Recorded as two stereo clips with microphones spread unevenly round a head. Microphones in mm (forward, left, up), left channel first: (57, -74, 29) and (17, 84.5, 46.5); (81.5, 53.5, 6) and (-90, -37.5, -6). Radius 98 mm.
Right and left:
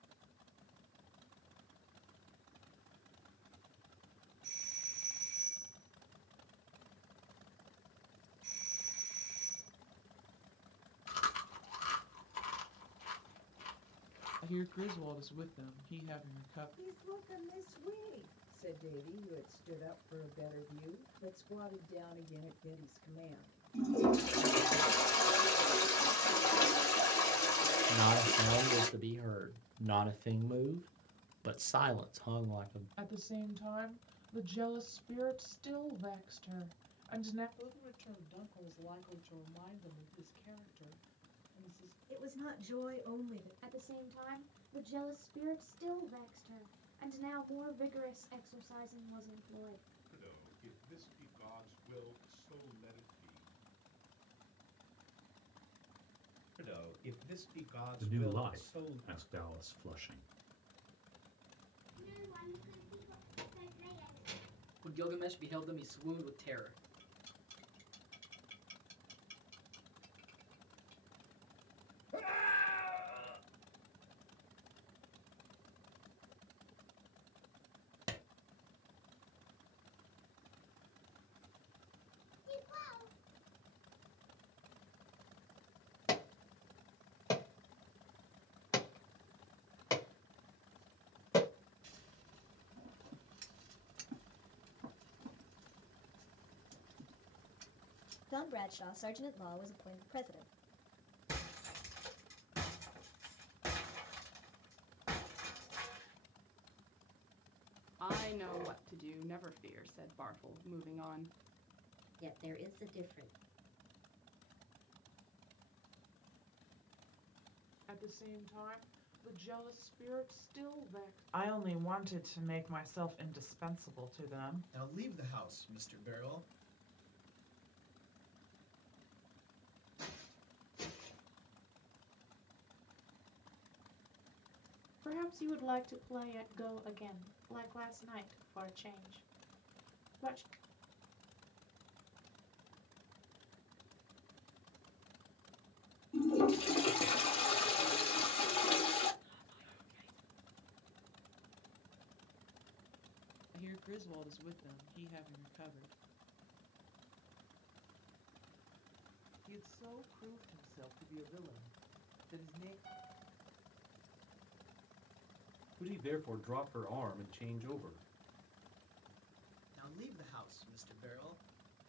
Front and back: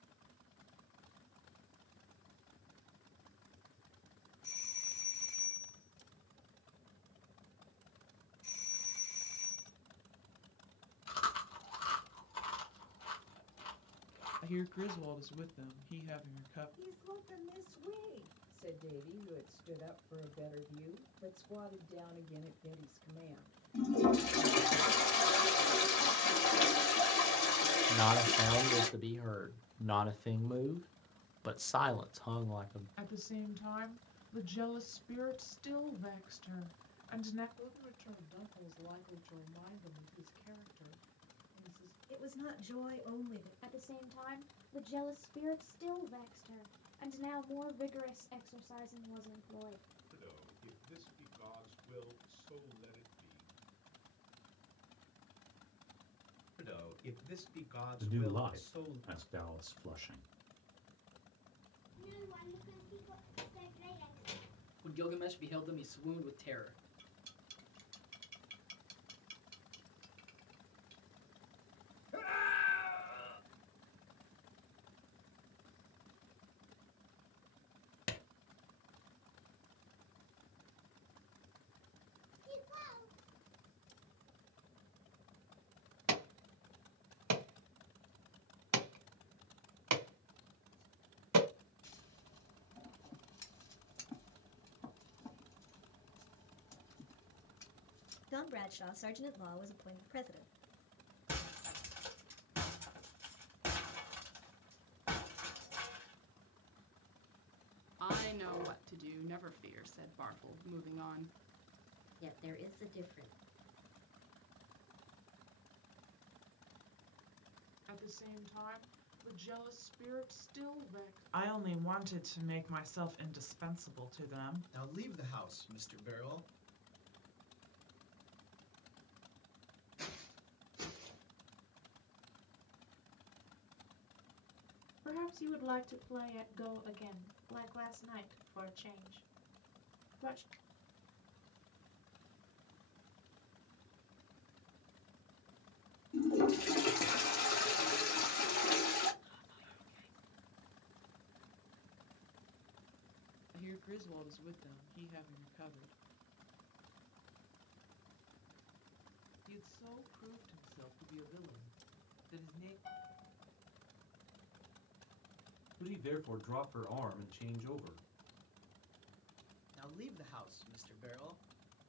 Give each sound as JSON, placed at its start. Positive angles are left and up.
{"t": 4.4, "sound": "a doorbell", "azimuth_deg": 100, "distance_m": 1.6}
{"t": 11.1, "sound": "chewing", "azimuth_deg": -30, "distance_m": 0.8}
{"t": 14.4, "sound": "a woman speaking", "azimuth_deg": -15, "distance_m": 0.6}
{"t": 16.8, "sound": "a woman speaking", "azimuth_deg": -65, "distance_m": 0.9}
{"t": 23.7, "sound": "a toilet flushing", "azimuth_deg": -5, "distance_m": 1.3}
{"t": 27.9, "sound": "a man speaking", "azimuth_deg": 120, "distance_m": 0.5}
{"t": 33.0, "sound": "a woman speaking", "azimuth_deg": 45, "distance_m": 1.2}
{"t": 37.6, "sound": "a woman speaking", "azimuth_deg": -30, "distance_m": 1.1}
{"t": 42.1, "sound": "a woman speaking", "azimuth_deg": 80, "distance_m": 1.7}
{"t": 43.6, "sound": "a woman speaking", "azimuth_deg": 90, "distance_m": 0.5}
{"t": 50.1, "sound": "a man speaking", "azimuth_deg": 145, "distance_m": 1.6}
{"t": 56.6, "sound": "a man speaking", "azimuth_deg": 65, "distance_m": 1.5}
{"t": 58.0, "sound": "a man speaking", "azimuth_deg": 140, "distance_m": 0.6}
{"t": 61.9, "sound": "a child speaking", "azimuth_deg": 90, "distance_m": 1.0}
{"t": 64.8, "sound": "a man speaking", "azimuth_deg": 85, "distance_m": 1.3}
{"t": 67.0, "sound": "cutlery clinking", "azimuth_deg": 175, "distance_m": 1.1}
{"t": 72.1, "sound": "a scream", "azimuth_deg": -15, "distance_m": 1.3}
{"t": 78.1, "sound": "a clap", "azimuth_deg": 50, "distance_m": 0.7}
{"t": 82.5, "sound": "a child speaking", "azimuth_deg": -95, "distance_m": 0.9}
{"t": 86.1, "sound": "an alarm", "azimuth_deg": -150, "distance_m": 0.7}
{"t": 91.8, "sound": "scissors", "azimuth_deg": 105, "distance_m": 1.6}
{"t": 98.3, "sound": "a woman speaking", "azimuth_deg": -10, "distance_m": 0.8}
{"t": 101.3, "sound": "breaking glass", "azimuth_deg": 135, "distance_m": 1.3}
{"t": 108.0, "sound": "a woman speaking", "azimuth_deg": -170, "distance_m": 0.5}
{"t": 112.2, "sound": "a woman speaking", "azimuth_deg": 65, "distance_m": 1.1}
{"t": 117.9, "sound": "a woman speaking", "azimuth_deg": -175, "distance_m": 0.7}
{"t": 121.3, "sound": "a woman speaking", "azimuth_deg": -175, "distance_m": 0.7}
{"t": 124.7, "sound": "a man speaking", "azimuth_deg": 70, "distance_m": 1.5}
{"t": 130.0, "sound": "footsteps", "azimuth_deg": 110, "distance_m": 1.5}
{"t": 135.1, "sound": "a woman speaking", "azimuth_deg": 5, "distance_m": 0.9}
{"t": 140.5, "sound": "a finger snap", "azimuth_deg": 65, "distance_m": 0.7}
{"t": 146.1, "sound": "a toilet flushing", "azimuth_deg": -20, "distance_m": 0.9}
{"t": 149.2, "sound": "whispering", "azimuth_deg": 140, "distance_m": 1.4}
{"t": 153.5, "sound": "a woman speaking", "azimuth_deg": -25, "distance_m": 0.6}
{"t": 159.5, "sound": "a woman speaking", "azimuth_deg": 30, "distance_m": 0.8}
{"t": 162.8, "sound": "a piano", "azimuth_deg": 85, "distance_m": 1.5}
{"t": 165.8, "sound": "a man speaking", "azimuth_deg": 20, "distance_m": 0.7}
{"t": 169.8, "sound": "a man speaking", "azimuth_deg": 125, "distance_m": 0.9}